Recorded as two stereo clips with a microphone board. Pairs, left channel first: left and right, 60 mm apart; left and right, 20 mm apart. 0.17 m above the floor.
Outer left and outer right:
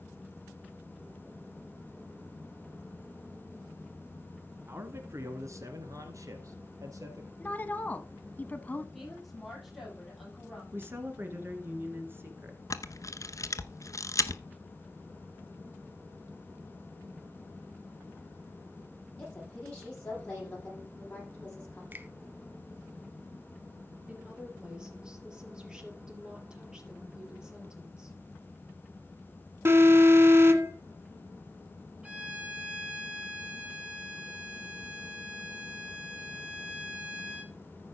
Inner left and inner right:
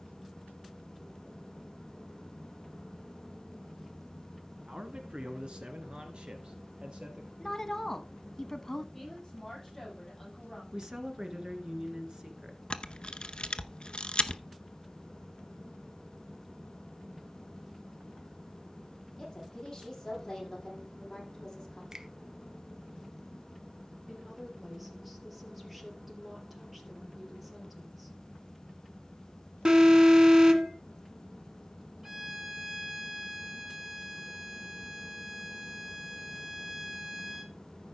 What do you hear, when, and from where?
4.7 s a man speaking: 35° right (ahead or behind), 1.4 m; by 7.3 s 65° right (ahead or behind), 3.5 m
7.4 s a woman speaking: 25° left (ahead or behind), 1.1 m
8.9 s a woman speaking: centre (ahead or behind), 6.5 m
10.7 s a woman speaking: 40° right (ahead or behind), 2 m
12.7 s a camera shutter: 60° left (ahead or behind), 0.7 m
19.2 s a woman speaking: 20° left (ahead or behind), 8.5 m
21.9 s a finger snap: 30° right (ahead or behind), 0.9 m
24.1 s a woman speaking: 15° right (ahead or behind), 3.5 m
29.6 s an alarm: 40° right (ahead or behind), 1.4 m
32.0 s a violin: 20° right (ahead or behind), 1.6 m